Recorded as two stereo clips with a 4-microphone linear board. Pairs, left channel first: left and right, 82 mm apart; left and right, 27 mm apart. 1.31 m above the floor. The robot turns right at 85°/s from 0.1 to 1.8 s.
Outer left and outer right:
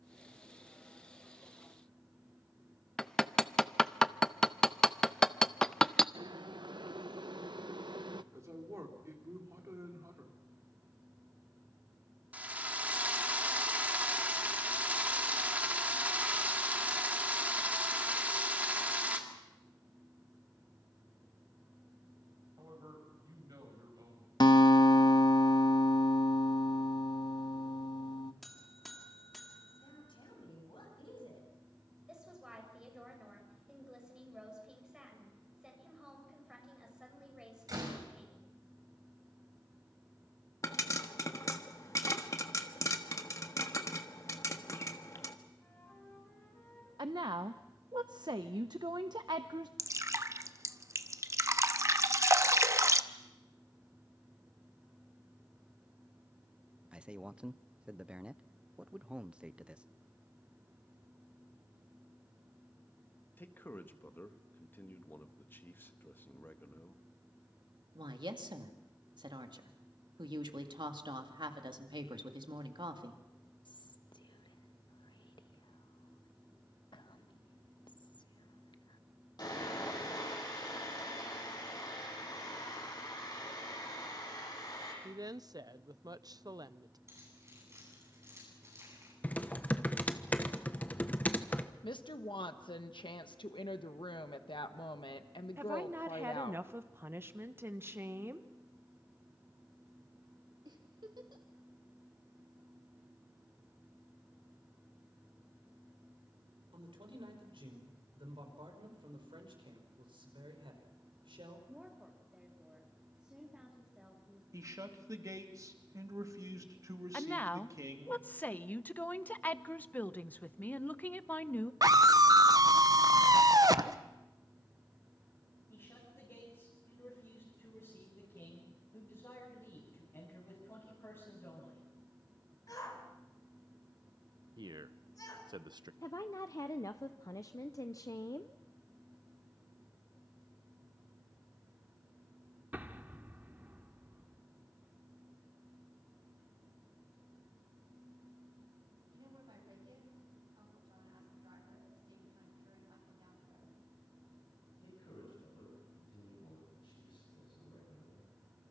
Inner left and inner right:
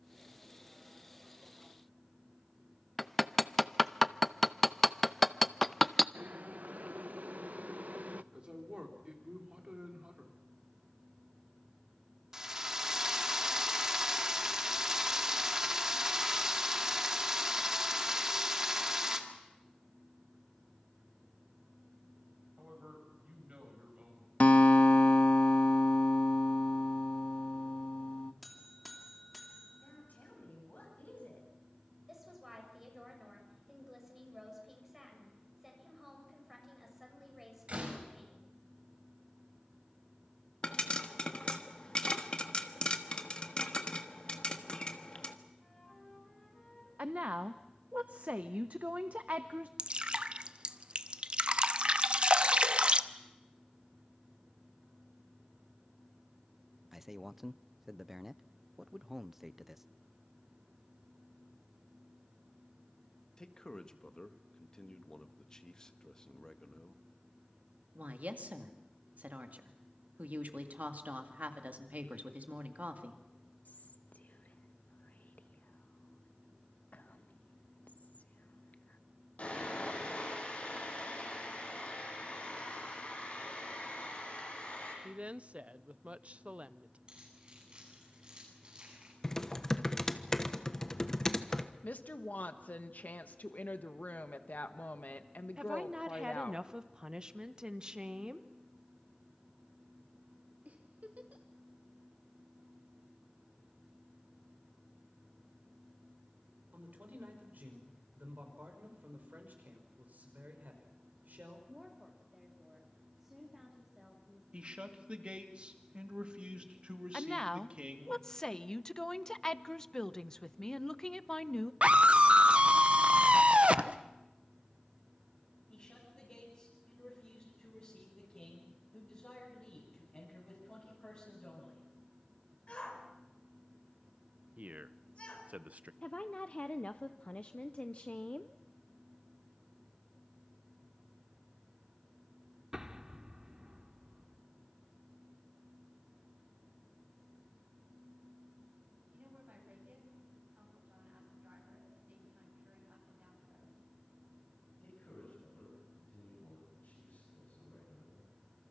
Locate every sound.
3.0 s hammering: 10° left (ahead or behind), 0.5 m
6.2 s boiling: 65° right (ahead or behind), 0.6 m
8.3 s a man speaking: 40° right (ahead or behind), 3 m
12.3 s a drill: 20° right (ahead or behind), 2 m
22.6 s a man speaking: 50° right (ahead or behind), 7.5 m
24.4 s a guitar: 60° left (ahead or behind), 1.0 m
28.4 s a buzzer: 5° left (ahead or behind), 2.5 m
29.8 s a woman speaking: 80° left, 8 m
32.1 s a woman speaking: 10° right (ahead or behind), 7 m
37.7 s a door slam: 50° right (ahead or behind), 5.5 m
40.6 s a pop: 40° left (ahead or behind), 1.4 m
45.6 s a flute: 25° left (ahead or behind), 6 m
47.0 s a woman speaking: 60° right (ahead or behind), 0.7 m
49.8 s dripping: 35° right (ahead or behind), 0.8 m
56.9 s a man speaking: 10° right (ahead or behind), 0.6 m
63.4 s a man speaking: 25° left (ahead or behind), 1.5 m
68.0 s a woman speaking: 70° right (ahead or behind), 2 m
73.7 s whispering: 70° left (ahead or behind), 1.4 m
79.4 s sawing: 55° left (ahead or behind), 8.5 m
85.0 s a woman speaking: 50° right (ahead or behind), 0.7 m
87.1 s keys jangling: 35° right (ahead or behind), 9.5 m
89.2 s typing on a keyboard: 20° left (ahead or behind), 1.1 m
91.8 s a woman speaking: 75° left (ahead or behind), 1.1 m
95.6 s a woman speaking: 30° right (ahead or behind), 1.2 m
100.7 s a giggle: 65° right (ahead or behind), 2.5 m
106.7 s a man speaking: 85° right, 5 m
111.7 s a woman speaking: 15° right (ahead or behind), 3 m
114.5 s a man speaking: 45° right (ahead or behind), 2.5 m
117.1 s a woman speaking: 20° left (ahead or behind), 0.8 m
121.8 s a scream: 50° right (ahead or behind), 1.0 m
125.7 s a man speaking: 40° left (ahead or behind), 7 m
132.7 s a shout: 50° left (ahead or behind), 5 m
134.6 s a man speaking: 60° right (ahead or behind), 0.8 m
136.0 s a woman speaking: 40° left (ahead or behind), 0.7 m
142.7 s an explosion: 20° right (ahead or behind), 1.0 m
149.1 s a woman speaking: 65° right (ahead or behind), 9.5 m
154.8 s a man speaking: 80° left, 7.5 m